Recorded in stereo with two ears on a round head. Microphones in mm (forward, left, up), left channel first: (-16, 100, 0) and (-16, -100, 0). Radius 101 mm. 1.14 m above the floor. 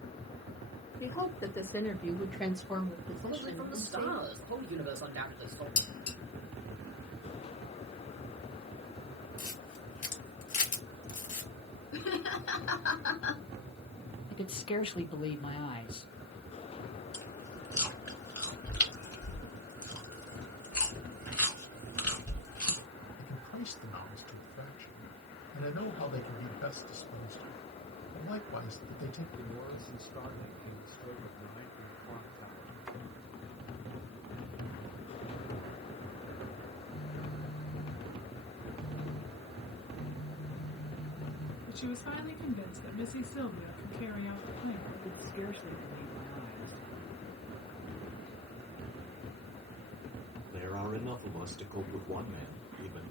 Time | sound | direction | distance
1.0 | a woman speaking | 15° left (ahead or behind) | 0.8 m
3.2 | a man speaking | 65° right (ahead or behind) | 1.3 m
5.8 | dishes clattering | 35° left (ahead or behind) | 0.8 m
9.4 | a camera shutter | 35° left (ahead or behind) | 1.5 m
11.9 | laughter | 55° left (ahead or behind) | 0.9 m
14.3 | a man speaking | 25° left (ahead or behind) | 0.7 m
17.1 | chewing | 5° left (ahead or behind) | 2 m
23.2 | a man speaking | 60° left (ahead or behind) | 0.8 m
29.4 | a man speaking | 20° left (ahead or behind) | 0.8 m
32.9 | a thud | centre (ahead or behind) | 2.0 m
36.7 | a phone buzzing | centre (ahead or behind) | 1.0 m
41.7 | a woman speaking | 60° left (ahead or behind) | 1.8 m
45.0 | a man speaking | 5° left (ahead or behind) | 0.9 m
50.5 | a man speaking | 25° right (ahead or behind) | 1.1 m